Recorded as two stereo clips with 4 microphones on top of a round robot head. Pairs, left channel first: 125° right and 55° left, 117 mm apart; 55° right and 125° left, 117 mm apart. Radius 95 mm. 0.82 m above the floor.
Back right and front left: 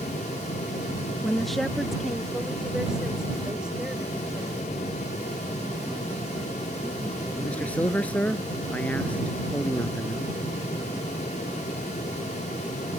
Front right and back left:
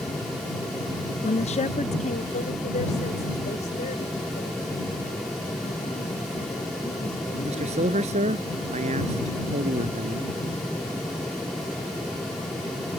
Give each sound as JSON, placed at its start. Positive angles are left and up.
{"t": 1.2, "sound": "a woman speaking", "azimuth_deg": -40}
{"t": 7.4, "sound": "a man speaking", "azimuth_deg": 155}